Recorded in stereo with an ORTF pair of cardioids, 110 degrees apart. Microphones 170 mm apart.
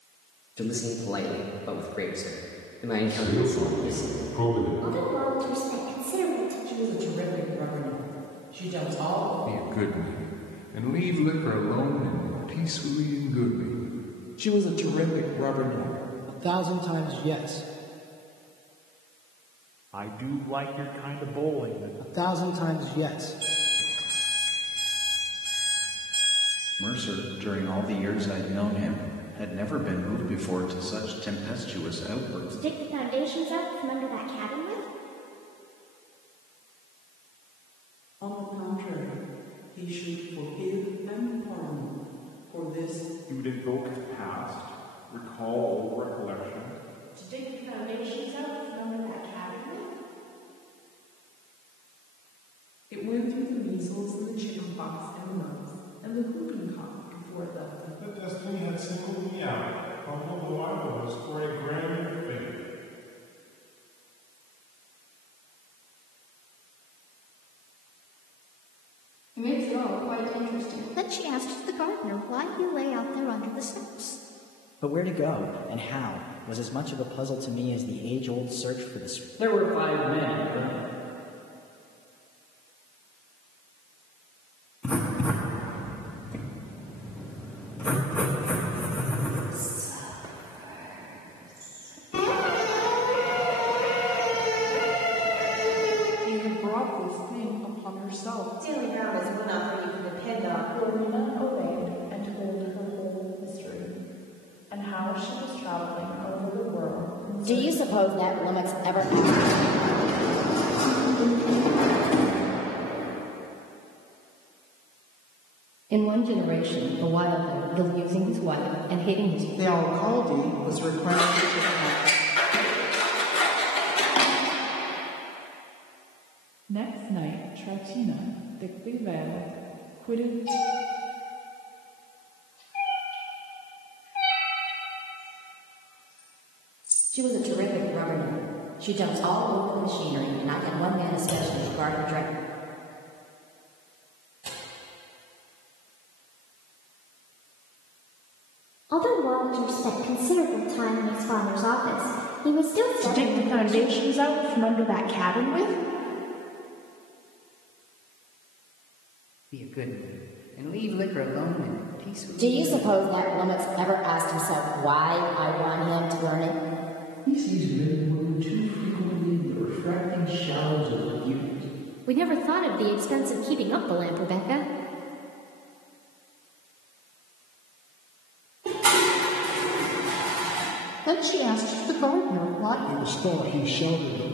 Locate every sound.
0.6 s a man speaking: 20° left, 1.1 m
3.0 s a man speaking: 40° left, 2 m
4.8 s a woman speaking: 65° right, 1.8 m
6.7 s a woman speaking: 70° right, 2 m
9.5 s a man speaking: 70° left, 0.8 m
14.4 s a woman speaking: 60° left, 0.7 m
16.3 s a man speaking: 30° right, 0.6 m
19.9 s a man speaking: 15° right, 0.6 m
22.0 s a man speaking: 20° left, 0.6 m
23.4 s an alarm clock: 30° right, 1.3 m
26.8 s a man speaking: straight ahead, 1.1 m
32.5 s a woman speaking: 45° right, 0.6 m
38.2 s a woman speaking: 50° left, 1.9 m
43.3 s a man speaking: 45° left, 1.4 m
47.2 s a woman speaking: 70° right, 2 m
52.9 s a woman speaking: 70° left, 1.4 m
58.0 s a man speaking: 35° left, 2 m
69.4 s a woman speaking: 35° left, 2.5 m
71.0 s a woman speaking: 60° left, 0.6 m
74.8 s a man speaking: 35° left, 0.5 m
79.4 s a man speaking: 35° left, 1.6 m
84.8 s writing: 10° left, 1.1 m
89.5 s whispering: 25° right, 1.1 m
92.1 s a squeak: 35° left, 1.4 m
96.2 s a woman speaking: 10° left, 1.2 m
98.6 s a woman speaking: 60° right, 1.7 m
100.7 s a woman speaking: 35° left, 2 m
107.5 s a woman speaking: 40° left, 0.5 m
109.0 s a sliding door: 40° left, 1.5 m
115.9 s a woman speaking: 45° right, 0.9 m
119.6 s a woman speaking: 25° left, 1.2 m
121.1 s scissors: 35° left, 0.9 m
126.7 s a woman speaking: 45° right, 0.6 m
130.5 s a cat meowing: 60° left, 1.7 m
137.1 s a woman speaking: 60° right, 1.2 m
141.3 s a clunk: 45° left, 0.9 m
144.4 s tearing paper: 45° right, 1.7 m
148.9 s a woman speaking: 25° left, 0.7 m
153.0 s a woman speaking: 5° left, 0.9 m
159.5 s a man speaking: 50° left, 0.9 m
162.4 s a woman speaking: 30° right, 0.9 m
167.3 s a man speaking: 65° right, 2 m
172.1 s a woman speaking: 65° right, 0.5 m
178.7 s dishes clattering: 70° right, 1.8 m
181.1 s a woman speaking: 20° left, 0.8 m
182.9 s a man speaking: 40° left, 0.9 m